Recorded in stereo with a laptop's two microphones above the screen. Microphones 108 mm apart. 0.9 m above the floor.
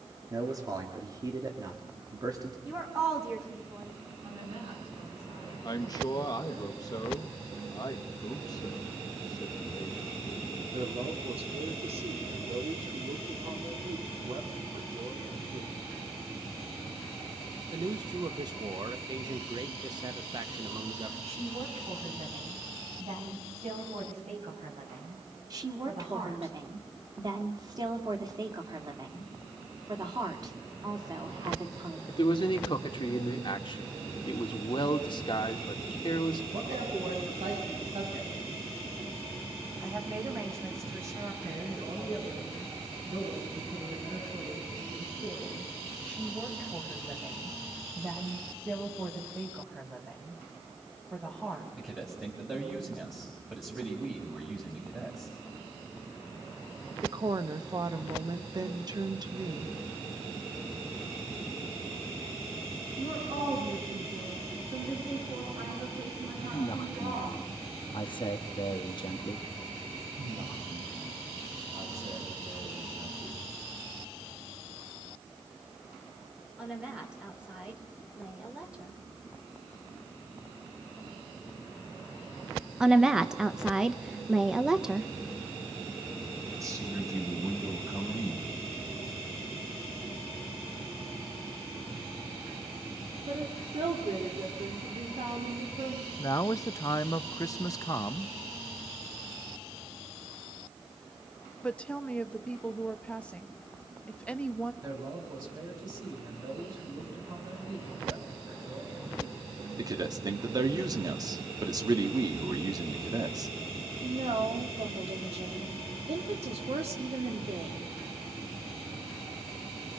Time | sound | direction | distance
0.3 | a man speaking | 35° right (ahead or behind) | 2.5 m
2.6 | a woman speaking | 25° right (ahead or behind) | 6.5 m
4.2 | a woman speaking | 70° right (ahead or behind) | 9.5 m
5.6 | a man speaking | 35° left (ahead or behind) | 1.4 m
10.7 | a man speaking | 70° right (ahead or behind) | 3 m
17.7 | a man speaking | 40° right (ahead or behind) | 0.7 m
21.2 | a woman speaking | 75° right (ahead or behind) | 6.5 m
25.5 | a woman speaking | 40° right (ahead or behind) | 1.6 m
32.1 | a man speaking | 45° left (ahead or behind) | 1.9 m
36.5 | a man speaking | 85° right | 6.5 m
39.8 | a woman speaking | 25° right (ahead or behind) | 5.5 m
41.4 | a man speaking | 65° right (ahead or behind) | 8 m
46.0 | a woman speaking | 15° right (ahead or behind) | 4 m
51.7 | a man speaking | 15° right (ahead or behind) | 5 m
57.0 | a woman speaking | 40° right (ahead or behind) | 0.7 m
63.0 | a woman speaking | 90° right | 7.5 m
66.5 | a man speaking | 45° left (ahead or behind) | 1.7 m
70.2 | a man speaking | 75° right (ahead or behind) | 6.5 m
76.6 | a woman speaking | 10° right (ahead or behind) | 3 m
82.8 | a woman speaking | 10° right (ahead or behind) | 0.6 m
86.6 | a man speaking | 30° right (ahead or behind) | 5.5 m
93.3 | a woman speaking | 70° right (ahead or behind) | 2.5 m
96.2 | a man speaking | 30° left (ahead or behind) | 0.6 m
101.6 | a woman speaking | 10° left (ahead or behind) | 0.7 m
104.8 | a man speaking | 45° right (ahead or behind) | 4 m
109.8 | a man speaking | 35° right (ahead or behind) | 1.7 m
114.0 | a woman speaking | 75° right (ahead or behind) | 2 m